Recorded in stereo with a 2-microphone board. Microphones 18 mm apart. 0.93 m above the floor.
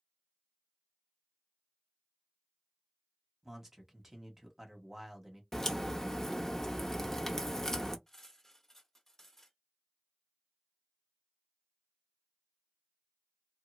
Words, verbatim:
Monster continued to utter wild and...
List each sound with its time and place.
3.4 s a man speaking: 20° right (ahead or behind), 1.4 m
5.5 s a crack: 20° left (ahead or behind), 0.6 m
8.1 s cutlery clinking: 15° left (ahead or behind), 0.8 m